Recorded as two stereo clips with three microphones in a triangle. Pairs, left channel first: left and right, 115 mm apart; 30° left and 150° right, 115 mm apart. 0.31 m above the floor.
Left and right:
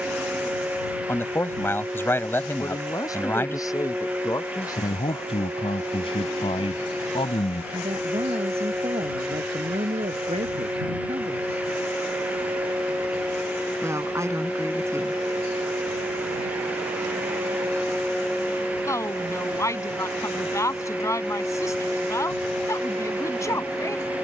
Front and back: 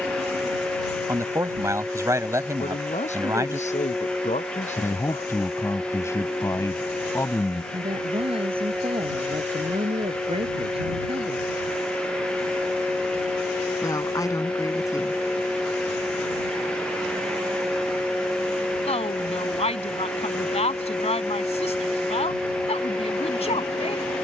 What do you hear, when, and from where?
1.1 s a man speaking: 155° left
2.6 s a man speaking: 30° left
4.8 s a man speaking: 90° left
7.7 s a woman speaking: 115° right
13.8 s a woman speaking: 30° right
18.9 s a woman speaking: 30° left